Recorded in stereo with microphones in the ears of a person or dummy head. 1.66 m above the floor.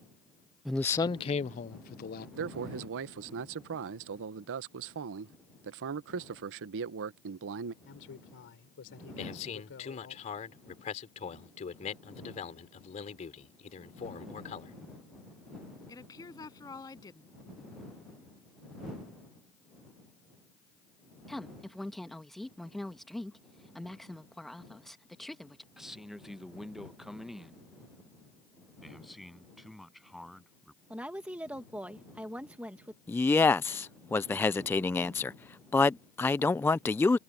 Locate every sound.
0.7 s a man speaking: centre (ahead or behind); by 2.2 s 55° left (ahead or behind)
2.4 s a man speaking: 65° right (ahead or behind)
7.8 s a man speaking: 70° left (ahead or behind)
9.2 s a man speaking: 35° left (ahead or behind)
15.9 s a woman speaking: 20° left (ahead or behind)
21.3 s a woman speaking: centre (ahead or behind)
25.8 s a man speaking: centre (ahead or behind)
28.8 s a man speaking: centre (ahead or behind)
30.9 s a woman speaking: 5° right (ahead or behind)
33.1 s a man speaking: 10° left (ahead or behind)